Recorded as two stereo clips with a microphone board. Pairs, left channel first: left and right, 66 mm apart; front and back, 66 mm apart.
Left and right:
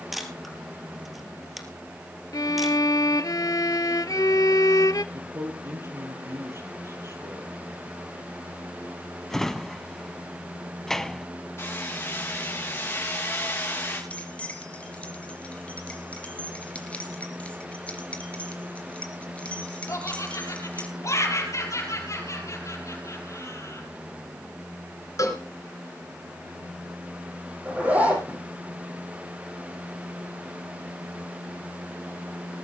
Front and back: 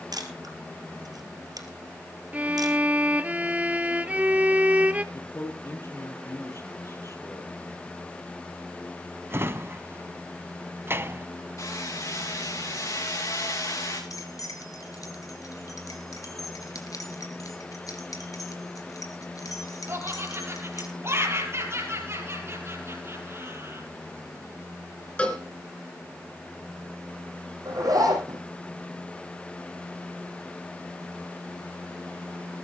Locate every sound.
0.1 s a camera shutter: 175° right, 2.5 m
2.3 s a violin: 115° left, 0.7 m
5.1 s a man speaking: 45° right, 4 m
9.3 s a drawer: 170° left, 0.5 m
11.6 s hammering: 35° left, 6 m
14.1 s keys jangling: 20° left, 3 m
19.9 s laughter: 130° left, 5 m
25.2 s a cowbell: 70° left, 3 m
27.6 s a zipper: 155° right, 5.5 m